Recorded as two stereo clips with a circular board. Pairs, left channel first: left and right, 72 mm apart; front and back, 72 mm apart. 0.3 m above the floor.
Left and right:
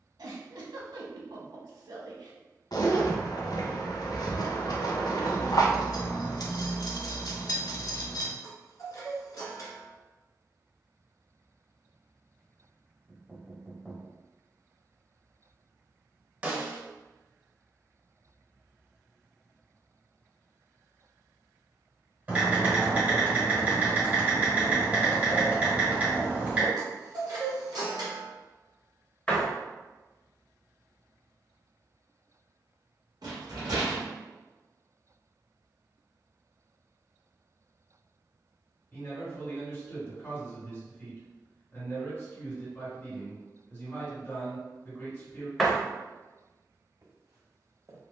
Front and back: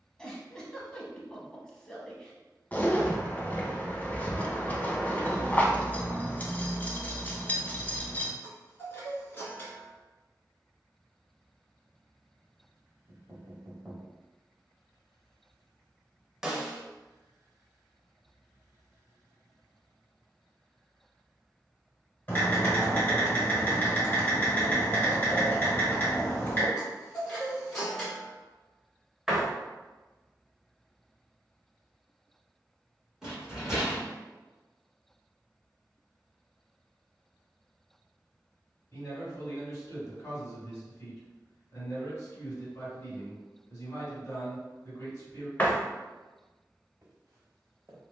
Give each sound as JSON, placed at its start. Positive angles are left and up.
{"t": 0.2, "sound": "a giggle", "azimuth_deg": -80, "distance_m": 0.7}
{"t": 2.7, "sound": "a zipper", "azimuth_deg": 70, "distance_m": 0.5}
{"t": 8.4, "sound": "a chime", "azimuth_deg": 60, "distance_m": 0.9}
{"t": 13.1, "sound": "knocking", "azimuth_deg": -170, "distance_m": 1.0}
{"t": 16.4, "sound": "a snare drum", "azimuth_deg": -115, "distance_m": 0.7}
{"t": 22.3, "sound": "typing on a keyboard", "azimuth_deg": -40, "distance_m": 1.4}
{"t": 26.8, "sound": "a chime", "azimuth_deg": -85, "distance_m": 1.6}
{"t": 29.3, "sound": "a door slam", "azimuth_deg": 110, "distance_m": 0.9}
{"t": 33.2, "sound": "a rattle", "azimuth_deg": -95, "distance_m": 1.4}
{"t": 38.9, "sound": "a man speaking", "azimuth_deg": 50, "distance_m": 2.0}
{"t": 45.6, "sound": "a door slam", "azimuth_deg": 10, "distance_m": 0.6}
{"t": 47.0, "sound": "footsteps", "azimuth_deg": -130, "distance_m": 1.6}